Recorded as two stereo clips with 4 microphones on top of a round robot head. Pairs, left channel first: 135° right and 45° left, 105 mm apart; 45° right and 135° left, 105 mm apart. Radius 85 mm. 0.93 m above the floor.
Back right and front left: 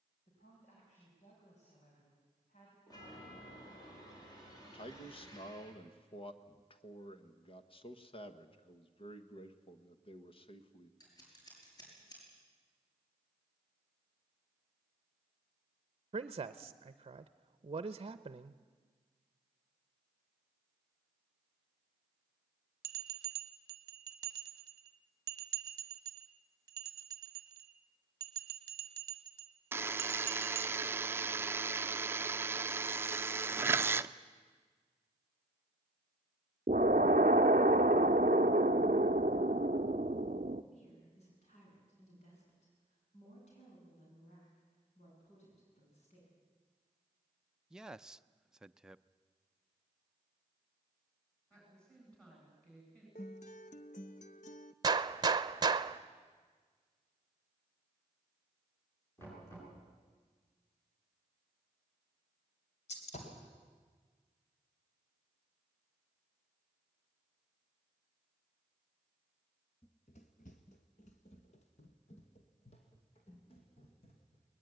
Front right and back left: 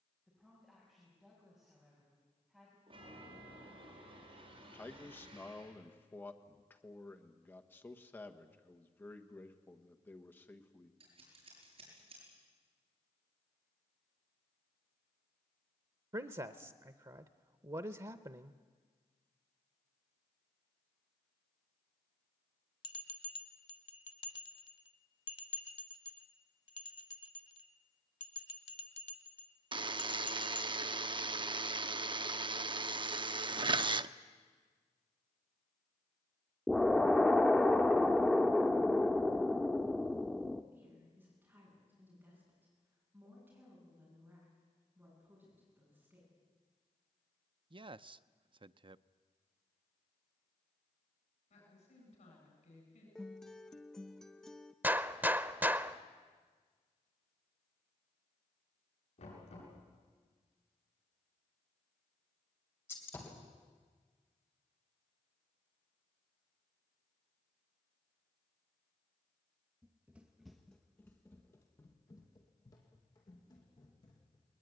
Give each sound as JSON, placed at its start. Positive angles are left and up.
{"t": 0.3, "sound": "a woman speaking", "azimuth_deg": -135, "distance_m": 6.0}
{"t": 2.9, "sound": "a chime", "azimuth_deg": 170, "distance_m": 4.5}
{"t": 4.7, "sound": "a man speaking", "azimuth_deg": -115, "distance_m": 1.5}
{"t": 11.0, "sound": "scissors", "azimuth_deg": 170, "distance_m": 7.0}
{"t": 16.1, "sound": "a man speaking", "azimuth_deg": 85, "distance_m": 0.7}
{"t": 22.8, "sound": "a bell", "azimuth_deg": -10, "distance_m": 1.2}
{"t": 29.7, "sound": "a buzzer", "azimuth_deg": 110, "distance_m": 0.6}
{"t": 36.7, "sound": "an explosion", "azimuth_deg": 40, "distance_m": 0.5}
{"t": 40.7, "sound": "a woman speaking", "azimuth_deg": -150, "distance_m": 9.5}
{"t": 47.7, "sound": "a man speaking", "azimuth_deg": 130, "distance_m": 0.6}
{"t": 51.5, "sound": "a woman speaking", "azimuth_deg": -55, "distance_m": 8.0}
{"t": 53.1, "sound": "a guitar", "azimuth_deg": -130, "distance_m": 0.5}
{"t": 54.8, "sound": "a gunshot", "azimuth_deg": 70, "distance_m": 0.8}
{"t": 59.2, "sound": "knocking", "azimuth_deg": -65, "distance_m": 8.5}
{"t": 62.9, "sound": "a gunshot", "azimuth_deg": -115, "distance_m": 3.0}
{"t": 69.8, "sound": "running footsteps", "azimuth_deg": -165, "distance_m": 1.2}